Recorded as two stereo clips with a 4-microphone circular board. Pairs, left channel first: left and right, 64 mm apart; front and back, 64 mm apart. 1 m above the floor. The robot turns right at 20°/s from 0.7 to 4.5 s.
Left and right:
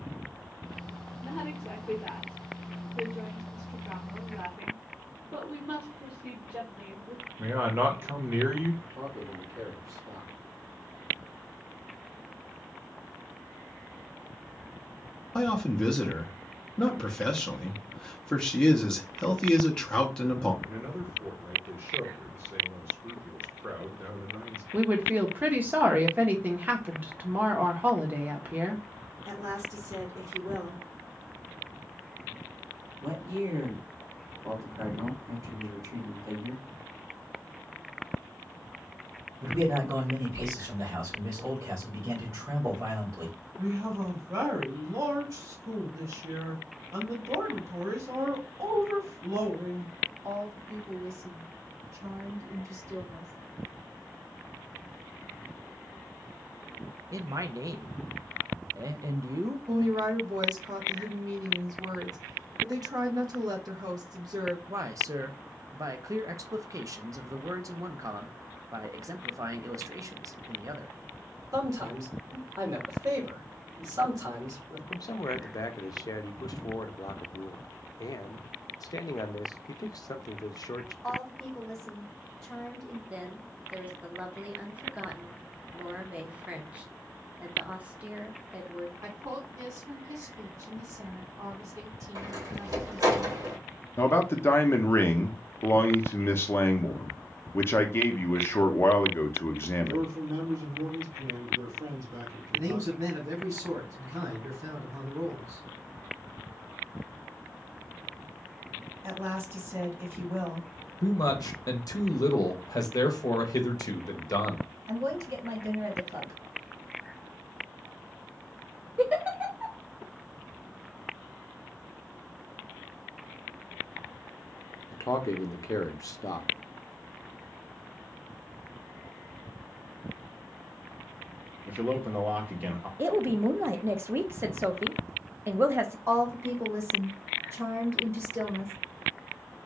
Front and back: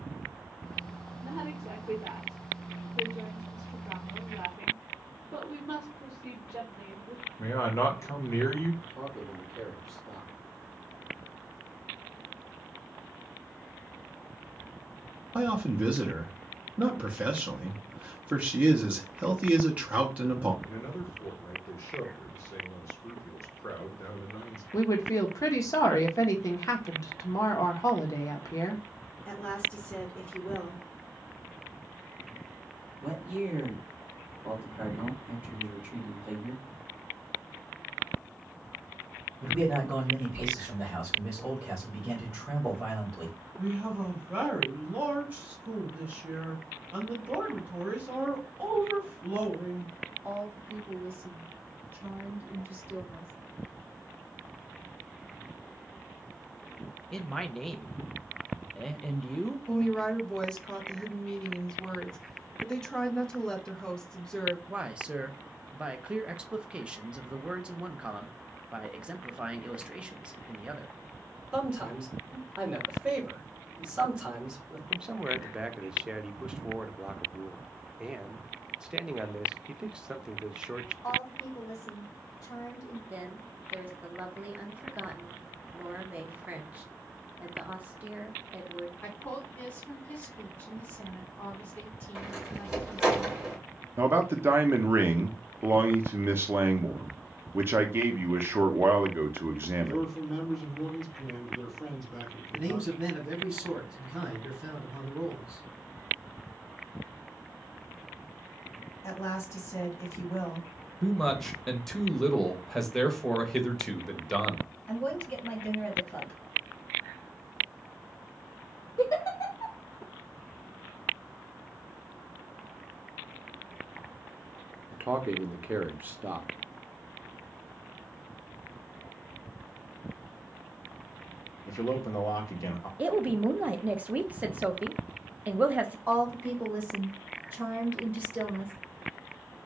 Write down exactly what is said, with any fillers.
Not exactly that, rejoined Mister Brownlow, laughing, but we must proceed gently with... May I not come near you? Hardly in the carriage spot. I often visit her, not professionally, for she is as healthy as a trout in a pond. In another fortnight they shove her same unscrupulous crowd down the Nines. We would feel pretty sorry if anything happened to mar our holiday up here. At last he said, if you will. What year, called the Cardinal, after he retreated figure. When we had not gone many paces from the house when Miss Oldcastle began to tremble violently. We have a very large school this year, and the dormitories are overflowing. All the people listened, charmed into stillness. In my name. And, and you? Only Ryder boys caught the hidden meaning in his words, but they tried not to let their hosts observe. Why, sir, by clear explications of the words in one column, by exemplifying illustrations in the other. Sometimes I met with favor, and sometimes with... From somewhere at the back of the shed, he pushed forward a block of wood, and, standing on this, he fixed something to the short... All the people listened, charmed, and then there is the lovely, unforgotten Laura May French, and the austere Edward. I quote this from his speech in the Senate, August eighteenth, nineteen seventy. Now about the diamond ring belonging to Miss Langmore, which I gave you a short while ago to examine. They were from members of Morgan's band and their friends back at Kentucky. Names of men of every sort and kind are found upon the rolls. At last he said, if you will. Too much and too little has therefore hitherto been done. I'm going to get my dinner at the club. The talking in the carriage stopped. If you'll open the lock again, I'll... It will be moonlight next week, said Sophie, and we'll have... All the people listened, charmed into stillness.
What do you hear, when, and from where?
1.2 s a woman speaking: 170° left, 1.0 m; by 7.2 s 125° right, 1.0 m
7.4 s a man speaking: 35° right, 1.1 m
8.8 s a man speaking: 80° right, 1.9 m
15.3 s a man speaking: 155° left, 0.7 m
20.6 s a man speaking: 40° right, 1.0 m
24.7 s a woman speaking: 30° right, 0.9 m
29.2 s a woman speaking: 70° right, 2.5 m
33.0 s a man speaking: 115° right, 2 m
39.4 s a man speaking: 105° right, 1.8 m
43.6 s a woman speaking: 115° right, 1.8 m
50.2 s a woman speaking: 120° right, 1.7 m
57.1 s a man speaking: 85° right, 0.5 m
59.7 s a woman speaking: 80° right, 1.0 m
64.7 s a man speaking: 110° right, 0.6 m
71.5 s a man speaking: 110° right, 1.5 m
74.9 s a man speaking: 100° left, 0.5 m
81.0 s a woman speaking: 10° left, 1.1 m
83.1 s a woman speaking: 140° right, 0.9 m
89.0 s a woman speaking: 65° right, 2 m
92.2 s a door slam: 105° right, 2 m
94.0 s a man speaking: 135° left, 0.6 m
99.8 s a man speaking: 90° right, 1.7 m
102.5 s a man speaking: 105° right, 2.5 m
109.0 s a woman speaking: 40° right, 1.3 m
111.0 s a man speaking: 85° left, 0.7 m
114.9 s a woman speaking: 70° right, 2 m
119.0 s a giggle: 25° right, 1.0 m
124.9 s a man speaking: 120° left, 0.6 m
131.7 s a man speaking: 25° right, 0.9 m
133.0 s a woman speaking: 120° right, 0.5 m
136.1 s a woman speaking: 125° right, 1.3 m